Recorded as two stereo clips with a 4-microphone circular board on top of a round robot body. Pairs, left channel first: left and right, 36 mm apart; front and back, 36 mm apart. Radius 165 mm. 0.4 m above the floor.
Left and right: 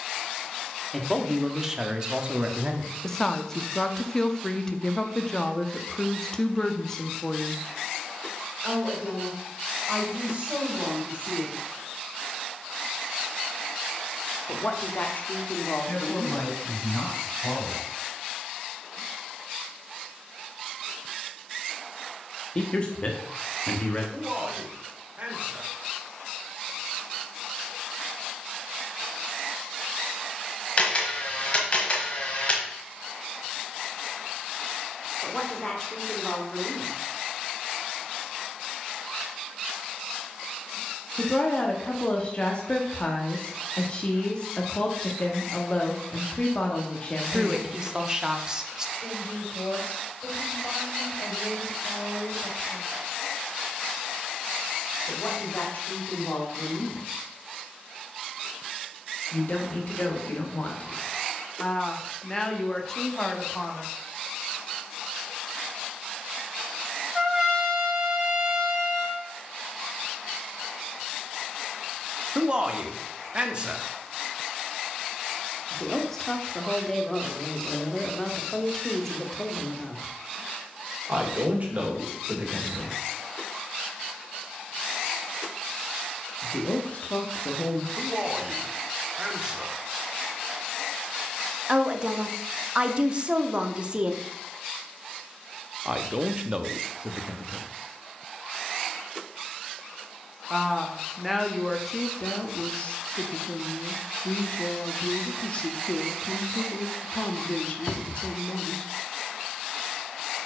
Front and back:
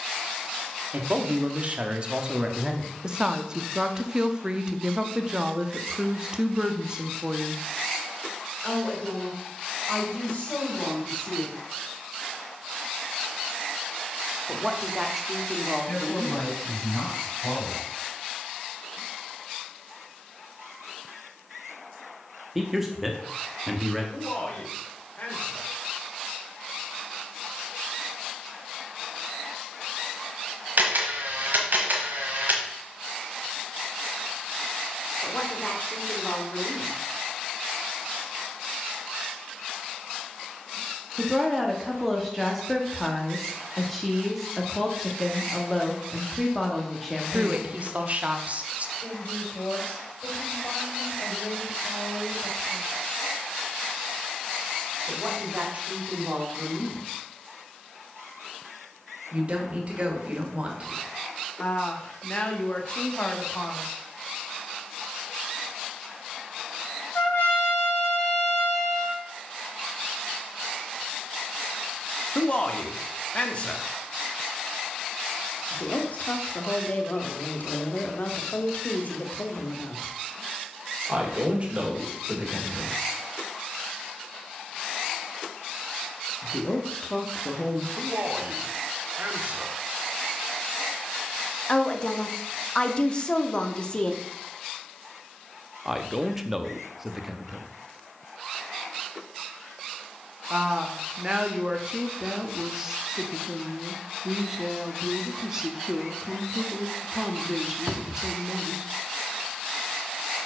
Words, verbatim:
I told you what the shutters also represented. Besides, you've got to feel free to give up the job if it proves too burdensome for you. Oh, Adore, I do so long to see it. But what does that speech involve? Therefore, life is not horrible. Here's Pip, and be ready. Who are you? Answer. But what does that speech involve for me? He brought out a couple of Strasbourg pies, a cheese, a cold chicken, a loaf, and three bottles of champagne. Through it, he saw shops. In due course, the confinement arose always at comfort. But what does that speech involve for me? You don't need to go if you don't want to. Ah, now you are too hard upon us. Who are you? Answer. The Oaks talked the whole day long, one to another, about the funny trees he had told them about. I don't know, said the Captain. The Oaks talked the whole day. Who are you? Answer. Oh, Adela, I do so long to see it. I don't know, said the Captain. Ah, now you are too... Doubtless, said the Colonel, we shall be able to secure comfortable accommodations for some months.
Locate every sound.
0.9 s a man speaking: 175° left, 1.2 m; by 2.9 s 105° right, 1.2 m
3.0 s a woman speaking: 145° left, 0.9 m
8.6 s a woman speaking: 35° right, 3 m
14.5 s a woman speaking: 105° left, 1.2 m
15.9 s a man speaking: 45° left, 3 m
22.6 s a man speaking: 100° left, 1.0 m
24.1 s a man speaking: 45° right, 1.7 m
30.8 s a camera shutter: 145° left, 1.2 m
35.2 s a woman speaking: 20° left, 2.5 m
41.2 s a woman speaking: 85° left, 1.1 m
47.3 s a woman speaking: 150° right, 1.0 m
49.0 s a woman speaking: 45° left, 3 m
55.1 s a woman speaking: 135° left, 2 m
59.3 s a woman speaking: 130° left, 1.9 m
61.6 s a woman speaking: 25° left, 1.3 m
67.2 s a trumpet: 10° right, 1.9 m
72.3 s a man speaking: 40° right, 1.2 m
75.7 s a woman speaking: 15° left, 1.3 m
81.1 s a man speaking: 130° right, 1.8 m
86.4 s a woman speaking: 65° left, 0.9 m
88.0 s a man speaking: 155° right, 1.2 m
91.7 s a woman speaking: 45° right, 0.9 m
95.8 s a man speaking: 110° right, 0.8 m
100.5 s a woman speaking: straight behind, 0.9 m
102.2 s a woman speaking: 115° left, 1.1 m
107.9 s a cupboard door: 125° left, 0.5 m